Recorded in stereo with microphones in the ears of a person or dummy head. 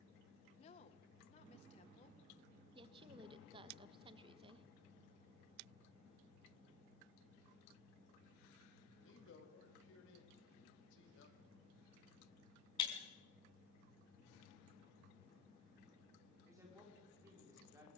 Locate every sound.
0.6 s a woman speaking: 35° left (ahead or behind), 1.7 m
2.8 s a woman speaking: 25° right (ahead or behind), 1.5 m
9.0 s a man speaking: 75° left (ahead or behind), 5 m
12.8 s breaking glass: 30° left (ahead or behind), 4 m
16.5 s a woman speaking: 20° right (ahead or behind), 5.5 m